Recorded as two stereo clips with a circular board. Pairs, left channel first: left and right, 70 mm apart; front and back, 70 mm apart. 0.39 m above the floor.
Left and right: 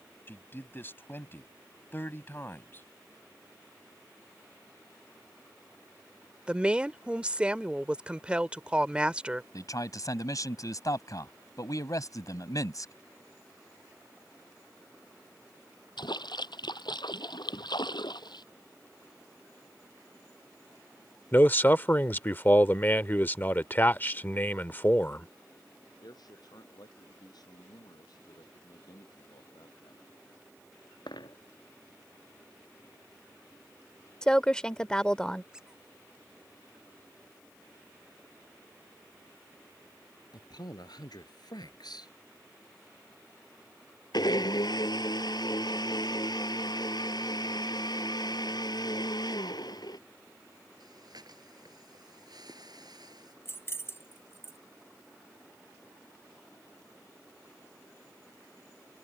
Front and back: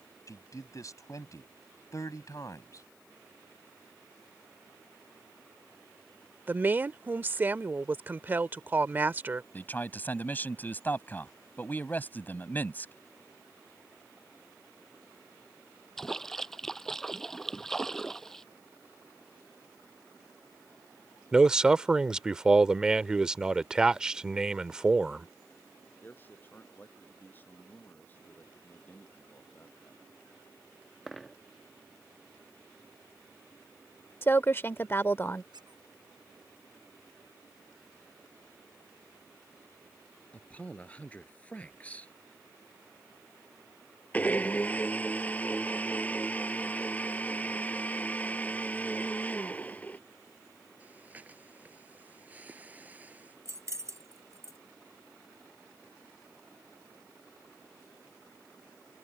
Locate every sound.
0.3 s a man speaking: 30° left
6.5 s a woman speaking: 150° right
9.5 s a man speaking: 60° left
16.0 s a splash: 85° left
21.3 s a man speaking: 115° left
26.0 s a man speaking: 65° left
31.1 s a dropped coin: 90° left
34.2 s a woman speaking: 15° left
35.5 s a squeak: 170° right
40.3 s a man speaking: 70° left
44.1 s a blender: 70° left
50.8 s breathing: 110° right
53.5 s keys jangling: 140° left